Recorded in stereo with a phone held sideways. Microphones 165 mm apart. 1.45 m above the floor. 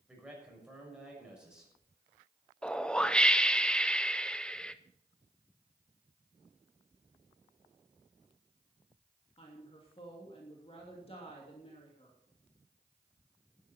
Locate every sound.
0.1 s a man speaking: 5° right (ahead or behind), 6.5 m
2.6 s a whoosh: 5° left (ahead or behind), 0.6 m
9.4 s a woman speaking: 35° left (ahead or behind), 2.5 m